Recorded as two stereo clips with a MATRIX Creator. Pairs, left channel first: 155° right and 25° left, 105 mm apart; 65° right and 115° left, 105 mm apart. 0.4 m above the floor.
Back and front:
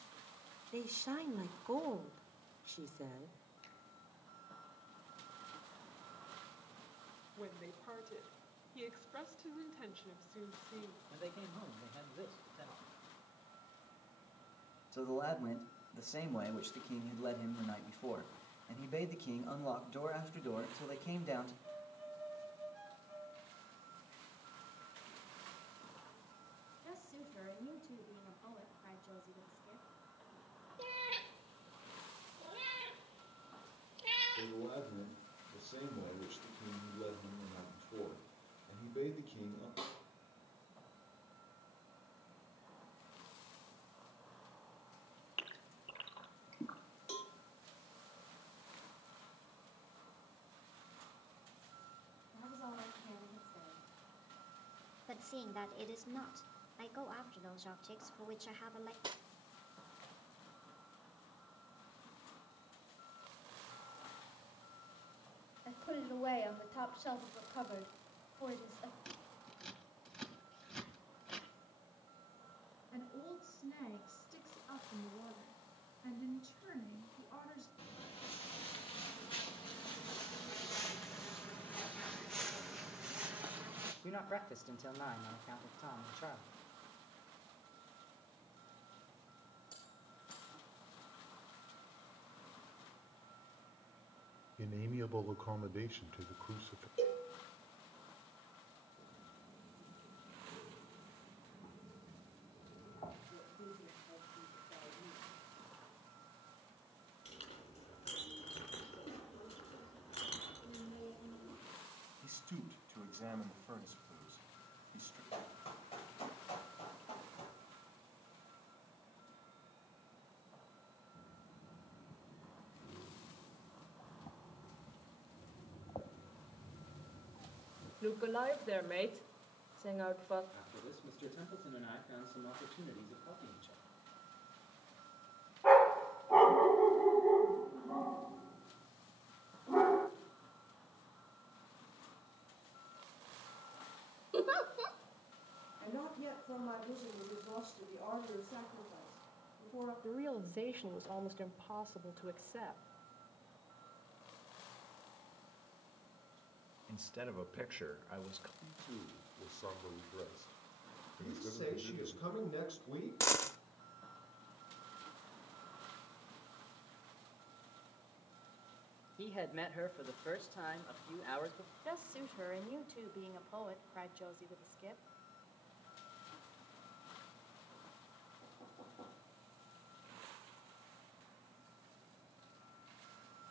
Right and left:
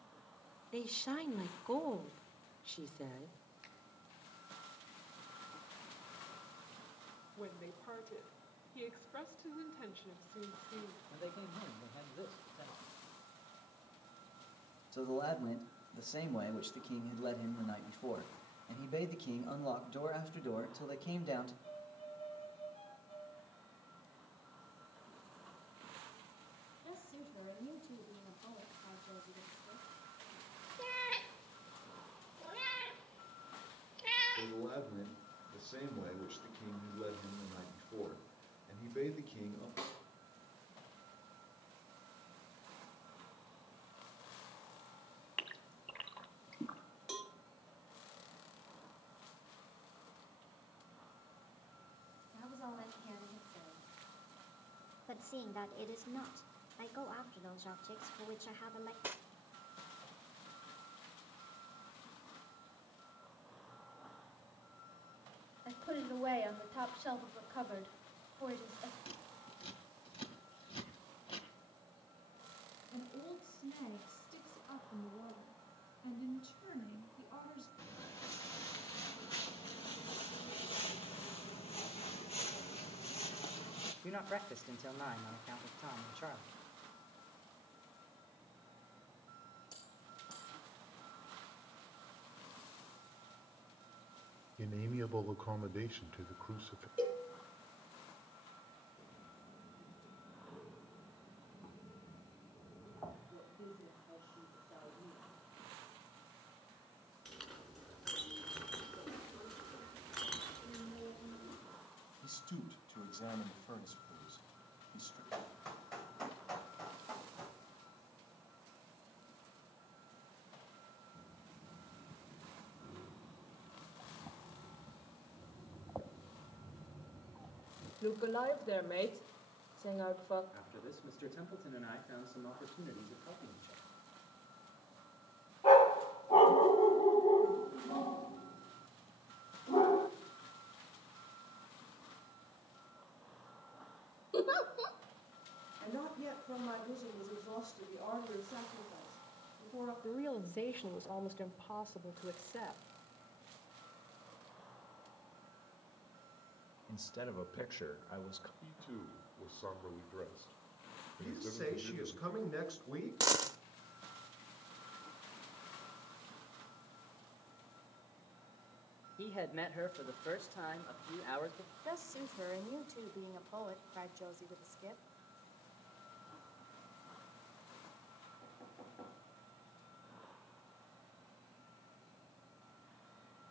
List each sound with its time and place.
0.7 s a woman speaking: straight ahead, 0.8 m
3.6 s a finger snap: 170° right, 3.5 m
7.4 s a woman speaking: 45° right, 1.4 m
11.1 s a man speaking: 50° right, 1.6 m
14.9 s a man speaking: 95° right, 1.7 m
21.6 s a violin: 60° right, 4.5 m
26.8 s a woman speaking: 95° right, 4.5 m
30.8 s a cat meowing: 15° left, 1.6 m
34.3 s a man speaking: 150° right, 5 m
39.8 s a snare drum: 135° right, 6 m
45.4 s a gasp: 150° right, 2.0 m
47.1 s a cowbell: 160° right, 1.0 m
52.3 s a woman speaking: 135° right, 3.5 m
55.1 s a woman speaking: 65° right, 1.2 m
59.0 s cutlery clinking: 50° left, 0.5 m
65.7 s a woman speaking: 175° left, 1.6 m
69.0 s scissors: 75° right, 2.0 m
72.9 s a woman speaking: 105° right, 4 m
77.8 s footsteps: 130° right, 3 m; by 83.9 s 45° right, 1.8 m
84.0 s a man speaking: 145° right, 1.0 m
89.7 s a bell: 115° right, 6.5 m
94.6 s a man speaking: 60° left, 0.9 m
97.0 s a cowbell: 170° right, 7.5 m
99.0 s breathing: 140° right, 9.5 m
103.3 s a woman speaking: 135° right, 9 m
107.2 s a clink: 155° right, 3.5 m
112.2 s a man speaking: 45° right, 2.0 m
115.3 s running footsteps: 155° right, 8.5 m
121.2 s breathing: 160° right, 0.8 m
128.0 s a woman speaking: 60° right, 1.6 m
130.5 s a man speaking: 130° right, 4.5 m
135.6 s a dog barking: 80° right, 1.0 m
144.3 s a giggle: 50° right, 1.3 m
145.8 s a woman speaking: 125° right, 7 m
150.0 s a woman speaking: 25° right, 1.0 m
156.9 s a man speaking: 50° right, 1.0 m
158.6 s a man speaking: 130° right, 1.2 m
161.2 s a man speaking: 155° right, 4 m
163.2 s a dropped coin: 150° left, 0.5 m
169.2 s a man speaking: 105° right, 0.9 m
171.8 s a woman speaking: 90° left, 1.0 m
178.4 s knocking: 145° right, 6.5 m